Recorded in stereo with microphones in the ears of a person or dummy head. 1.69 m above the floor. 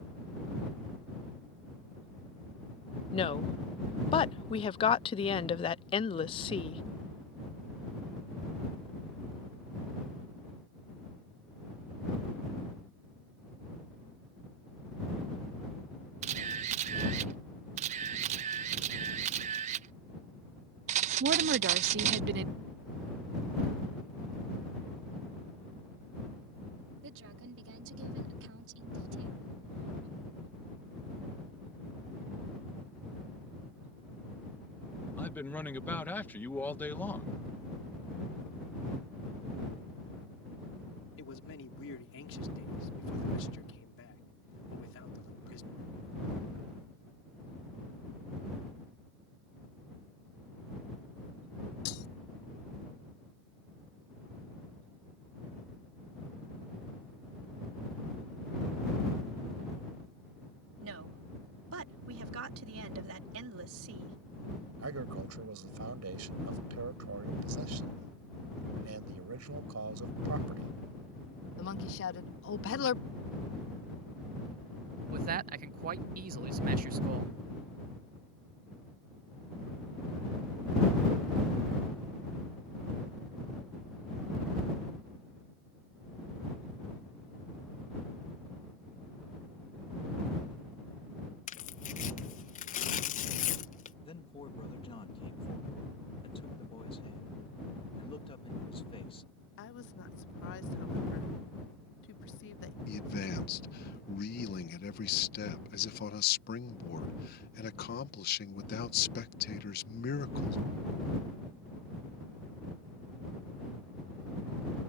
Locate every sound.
3.1 s a woman speaking: 30° left (ahead or behind)
16.2 s a camera shutter: 40° right (ahead or behind)
21.2 s a woman speaking: 60° right (ahead or behind)
27.0 s a woman speaking: 75° right (ahead or behind)
35.2 s a man speaking: 10° left (ahead or behind)
41.2 s a man speaking: 70° left (ahead or behind)
51.9 s breaking glass: 70° left (ahead or behind)
60.8 s a woman speaking: 85° right
64.8 s a man speaking: 80° right
71.6 s a woman speaking: 70° left (ahead or behind)
75.1 s a man speaking: 40° right (ahead or behind)
91.5 s tearing paper: 40° left (ahead or behind)
94.0 s a man speaking: 30° left (ahead or behind)
99.6 s a woman speaking: 65° left (ahead or behind)
102.9 s a man speaking: 55° left (ahead or behind)